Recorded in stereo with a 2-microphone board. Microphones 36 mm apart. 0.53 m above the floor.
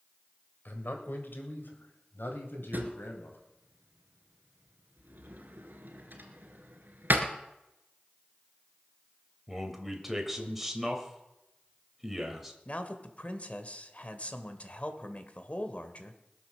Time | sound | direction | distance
0.7 | a man speaking | 60° left (ahead or behind) | 2.5 m
2.7 | a drawer | 60° right (ahead or behind) | 2 m
9.5 | a man speaking | 10° right (ahead or behind) | 2.5 m
12.7 | a man speaking | 40° left (ahead or behind) | 1.6 m